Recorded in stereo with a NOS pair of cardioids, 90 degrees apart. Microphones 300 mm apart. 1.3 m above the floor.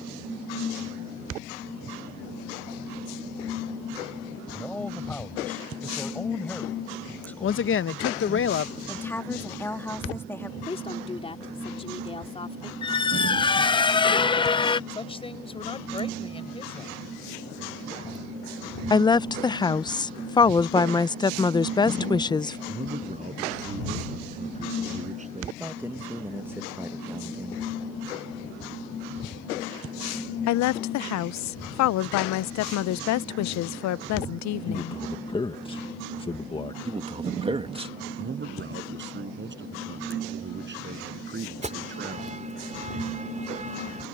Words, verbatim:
And all the power is our own heritage. Once again, they took the rail up. The taverns and alehouses they have. Please don't do that, said Jimmy Dale softly. Such things were not greatly in his land. I left the house, followed by my stepmother's best wishes. About in three minutes, it quieted down again. I left the house, followed by my stepmother's best wishes for a pleasant evening. You will call the parents, said the black. You will call the parents. Remember the route was through most of the country over which they had previously traveled.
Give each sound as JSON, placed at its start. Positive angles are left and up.
{"t": 4.5, "sound": "a man speaking", "azimuth_deg": 5}
{"t": 7.4, "sound": "a man speaking", "azimuth_deg": 40}
{"t": 8.9, "sound": "a woman speaking", "azimuth_deg": 10}
{"t": 10.7, "sound": "a woman speaking", "azimuth_deg": 20}
{"t": 12.8, "sound": "a squeak", "azimuth_deg": 15}
{"t": 14.9, "sound": "a woman speaking", "azimuth_deg": 20}
{"t": 18.9, "sound": "a woman speaking", "azimuth_deg": 15}
{"t": 22.7, "sound": "a man speaking", "azimuth_deg": -25}
{"t": 25.6, "sound": "a man speaking", "azimuth_deg": -5}
{"t": 30.5, "sound": "a woman speaking", "azimuth_deg": 65}
{"t": 34.7, "sound": "a man speaking", "azimuth_deg": 15}
{"t": 36.9, "sound": "a man speaking", "azimuth_deg": -20}
{"t": 38.2, "sound": "a man speaking", "azimuth_deg": -35}
{"t": 41.6, "sound": "an alarm", "azimuth_deg": -25}